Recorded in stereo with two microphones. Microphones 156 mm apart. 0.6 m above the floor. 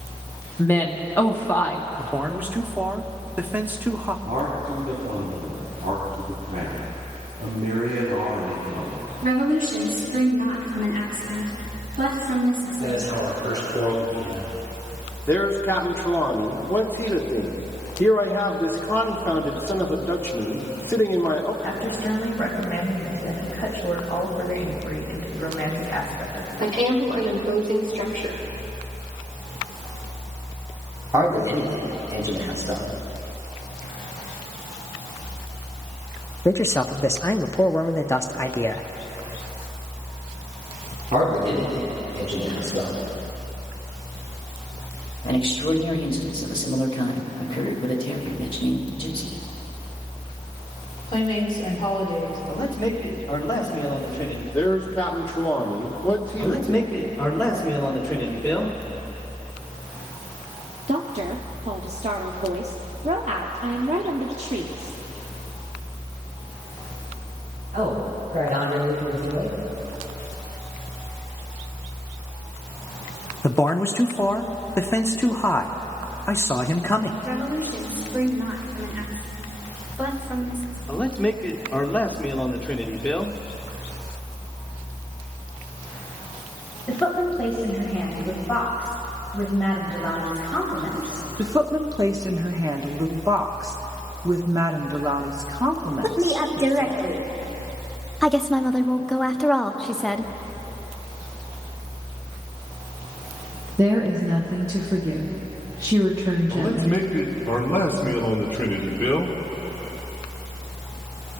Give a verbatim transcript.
Men, oh fine. The barn was too far, the fence too high. Hark to the thunder, hark to the crack, a myriad already come. Revolutions spring not from an accident, but from necessity. That's how our first quarrel began. There's Captain Trelawney. What's he to think? Here I have this confounded son of a Dutchman sitting in my... Oh. After sternly recommending that he cut short all further inquiry into the romantic aspect. An ample and imposing structure. Hardly anything, answered Hastell. Rid yourself of this. I am the poor worm in the dust idea. Hardly anything, answered Hastell. An extraordinary instance of a similar kind occurred with a terrier mentioning Gypsy. Playmates and holidays. Well, let's make it our last meal on the Trinity. There's Captain Trelawney. What's he? Well, let's make it our last meal on the Trinity, Bill. Doctor, called a startled voice, row out. I am right under the trees. Oh, cried Andre towards the lake. The barn was too far, the fence too high. I saw him coming. Revolutions spring not from an accident, but from necessity. Well, let's make it our last meal on the Trinity, Bill. The footman placed in her hand a little box. With Madame de Launay's compliments. The footman placed in her hand a little box with Madame de Launay's compliments. Put me up directly. I guess my mother won't go after all, she said. There is nothing to forgive. She returned gently. Let's make it our last meal on the Trinity, Bill.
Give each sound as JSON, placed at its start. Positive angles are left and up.
{"t": 0.6, "sound": "a woman speaking", "side_deg": 15, "distance_m": 1.2}
{"t": 2.0, "sound": "a man speaking", "side_deg": -15, "distance_m": 0.8}
{"t": 4.2, "sound": "a man speaking", "side_deg": -65, "distance_m": 3.5}
{"t": 9.2, "sound": "a woman speaking", "side_deg": -75, "distance_m": 3.5}
{"t": 12.8, "sound": "a man speaking", "side_deg": -30, "distance_m": 5.5}
{"t": 15.3, "sound": "a man speaking", "side_deg": 15, "distance_m": 1.4}
{"t": 21.6, "sound": "a woman speaking", "side_deg": 15, "distance_m": 3.5}
{"t": 26.6, "sound": "a woman speaking", "side_deg": -70, "distance_m": 3.0}
{"t": 31.1, "sound": "a man speaking", "side_deg": -25, "distance_m": 3.5}
{"t": 36.5, "sound": "a man speaking", "side_deg": 20, "distance_m": 0.6}
{"t": 41.1, "sound": "a man speaking", "side_deg": -50, "distance_m": 4.5}
{"t": 45.2, "sound": "a man speaking", "side_deg": 35, "distance_m": 2.0}
{"t": 51.1, "sound": "a woman speaking", "side_deg": 35, "distance_m": 3.5}
{"t": 52.5, "sound": "a man speaking", "side_deg": 25, "distance_m": 2.5}
{"t": 54.5, "sound": "a man speaking", "side_deg": 15, "distance_m": 1.3}
{"t": 56.4, "sound": "a man speaking", "side_deg": 0, "distance_m": 1.6}
{"t": 60.9, "sound": "a woman speaking", "side_deg": -50, "distance_m": 0.8}
{"t": 67.7, "sound": "a man speaking", "side_deg": -65, "distance_m": 5.5}
{"t": 73.4, "sound": "a man speaking", "side_deg": 15, "distance_m": 0.8}
{"t": 77.2, "sound": "a woman speaking", "side_deg": -15, "distance_m": 2.0}
{"t": 80.9, "sound": "a man speaking", "side_deg": 10, "distance_m": 1.1}
{"t": 86.9, "sound": "a woman speaking", "side_deg": 10, "distance_m": 3.5}
{"t": 91.4, "sound": "a woman speaking", "side_deg": -25, "distance_m": 0.8}
{"t": 96.0, "sound": "a woman speaking", "side_deg": -20, "distance_m": 1.4}
{"t": 98.2, "sound": "a woman speaking", "side_deg": 5, "distance_m": 0.6}
{"t": 103.8, "sound": "a woman speaking", "side_deg": -25, "distance_m": 1.3}
{"t": 106.5, "sound": "a man speaking", "side_deg": 15, "distance_m": 1.5}